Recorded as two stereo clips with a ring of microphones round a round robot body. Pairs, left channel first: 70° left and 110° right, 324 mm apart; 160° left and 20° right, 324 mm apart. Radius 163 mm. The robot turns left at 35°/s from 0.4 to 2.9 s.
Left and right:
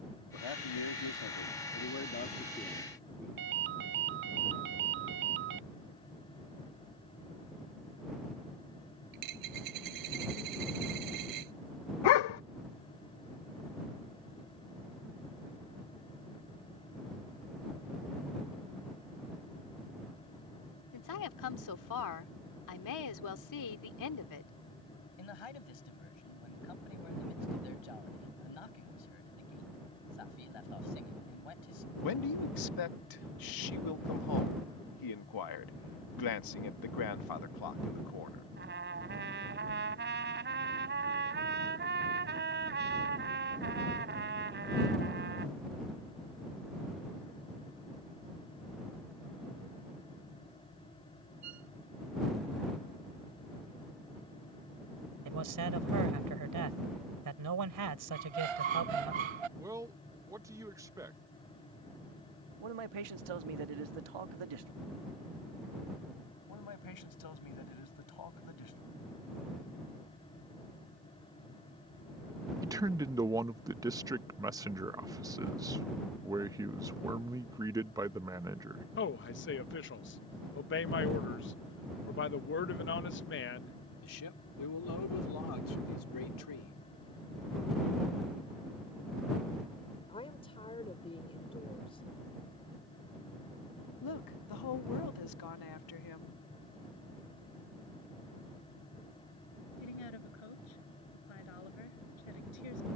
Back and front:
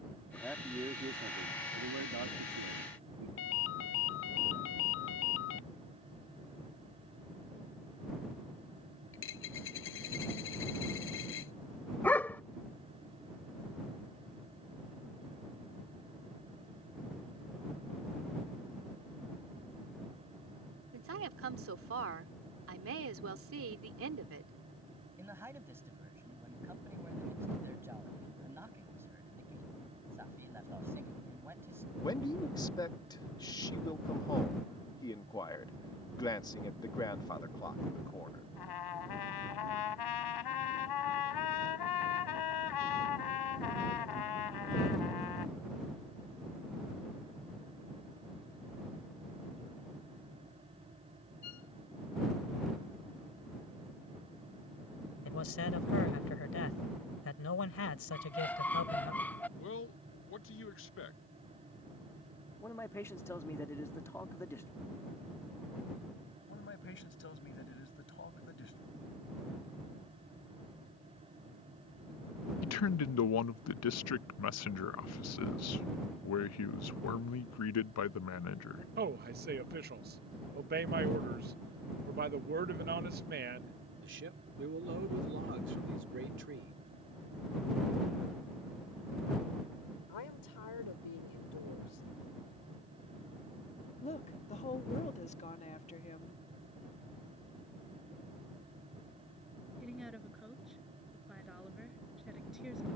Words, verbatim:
That year here's something. Everywhere dogs for sure. Since I have come so far, I may as well see the end of it. In the height of this diversion, when the company were in the midst of their jollity, a knocking was heard at the gate. Safi left off singing and went to see. When do you expect she will come home? He inquired, glancing at the grandfather clock in the corner. It was said of her after her death that no one had such a gift of helping others. Well, what do you expect? One of my patients tells me that it is the talk of the district. One of my patients tells me that it is the talk of the district. He turned into one of the district messenger offices, where he was warmly greeted by the manager. Oh, I say, officials, obey my orders, for by the word of an honest man, the ship we will load with logs from this great tree. I am tired of being indoors. Look, the whole world has gone after him. Getting out of a coach, replied Oliver, shedding tears.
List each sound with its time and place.
0.3 s a man speaking: 70° left; by 3.3 s 15° right
3.4 s a ringtone: 160° right
9.1 s a dropped coin: 145° right
12.0 s a dog barking: 75° left
20.9 s a woman speaking: 30° left
25.2 s a man speaking: 60° left
31.9 s a man speaking: 80° left
38.6 s a trumpet: 175° right
51.4 s a violin: 155° right
55.2 s a man speaking: 150° right
58.1 s a squeak: 115° right
59.6 s a man speaking: 170° left
62.6 s a man speaking: 120° right
66.5 s a man speaking: 100° left
72.6 s a man speaking: 170° left
79.0 s a man speaking: 25° left
84.0 s a man speaking: 35° left
90.1 s a woman speaking: 145° left
94.0 s a woman speaking: 90° left
99.8 s a woman speaking: 65° left